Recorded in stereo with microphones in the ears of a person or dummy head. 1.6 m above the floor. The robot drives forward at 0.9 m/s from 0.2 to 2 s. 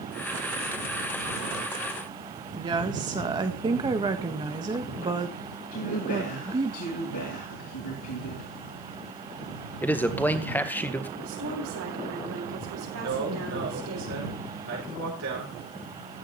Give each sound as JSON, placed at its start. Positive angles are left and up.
{"t": 2.5, "sound": "a woman speaking", "side_deg": -20, "distance_m": 1.7}
{"t": 5.7, "sound": "a woman speaking", "side_deg": 75, "distance_m": 3.5}
{"t": 9.8, "sound": "a man speaking", "side_deg": 10, "distance_m": 1.7}
{"t": 11.2, "sound": "a woman speaking", "side_deg": -75, "distance_m": 5.5}
{"t": 13.0, "sound": "a man speaking", "side_deg": -55, "distance_m": 7.5}